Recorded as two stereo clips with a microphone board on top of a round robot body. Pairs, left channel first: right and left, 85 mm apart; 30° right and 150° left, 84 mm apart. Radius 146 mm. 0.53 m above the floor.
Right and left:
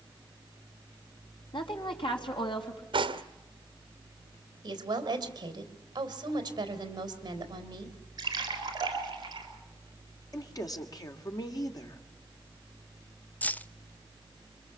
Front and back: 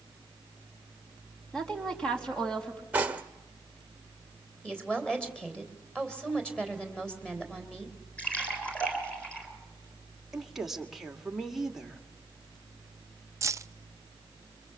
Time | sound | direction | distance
1.5 | a woman speaking | 110° right | 4 m
2.9 | cutlery clinking | 75° left | 1.2 m
4.6 | a woman speaking | 50° left | 3.5 m
8.2 | a splash | 50° left | 3.5 m
10.3 | a woman speaking | 125° right | 2.5 m
13.4 | keys jangling | 160° right | 0.5 m